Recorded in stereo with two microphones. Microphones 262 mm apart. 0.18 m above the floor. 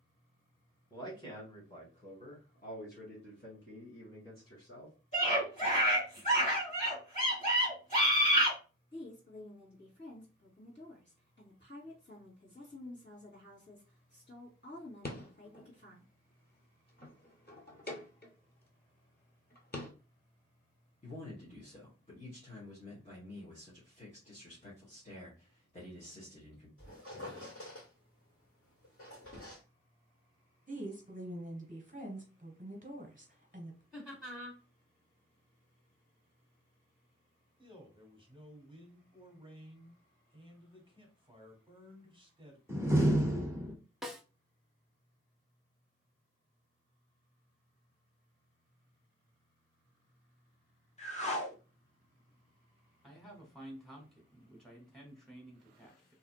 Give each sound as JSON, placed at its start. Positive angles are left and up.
{"t": 0.9, "sound": "a man speaking", "side_deg": 15, "distance_m": 2.0}
{"t": 5.1, "sound": "a scream", "side_deg": 30, "distance_m": 2.0}
{"t": 8.9, "sound": "a woman speaking", "side_deg": 45, "distance_m": 2.0}
{"t": 15.0, "sound": "a rattle", "side_deg": 40, "distance_m": 0.8}
{"t": 21.0, "sound": "a man speaking", "side_deg": 30, "distance_m": 1.8}
{"t": 26.8, "sound": "a squeak", "side_deg": 60, "distance_m": 2.5}
{"t": 30.7, "sound": "a woman speaking", "side_deg": -30, "distance_m": 1.2}
{"t": 33.9, "sound": "laughter", "side_deg": 5, "distance_m": 1.4}
{"t": 37.6, "sound": "a man speaking", "side_deg": -20, "distance_m": 1.0}
{"t": 42.7, "sound": "a door slam", "side_deg": -10, "distance_m": 0.9}
{"t": 44.0, "sound": "a snare drum", "side_deg": 0, "distance_m": 0.6}
{"t": 51.0, "sound": "a whoosh", "side_deg": 25, "distance_m": 0.9}
{"t": 53.0, "sound": "a man speaking", "side_deg": 0, "distance_m": 1.2}